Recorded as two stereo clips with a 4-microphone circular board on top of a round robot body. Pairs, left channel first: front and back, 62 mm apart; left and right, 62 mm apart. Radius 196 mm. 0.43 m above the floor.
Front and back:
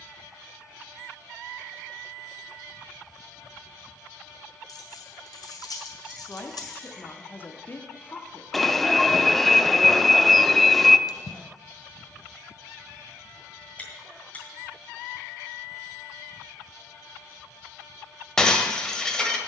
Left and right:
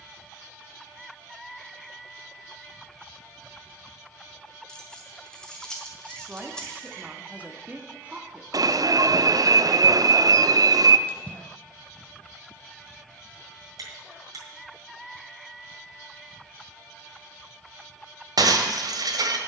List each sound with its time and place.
4.7 s keys jangling: 15° left, 2 m
6.0 s a woman speaking: 35° right, 1.5 m
8.5 s an alarm: 85° right, 0.7 m
11.1 s a splash: 20° left, 0.8 m
13.8 s chewing: 70° right, 3 m
18.4 s breaking glass: 80° right, 1.6 m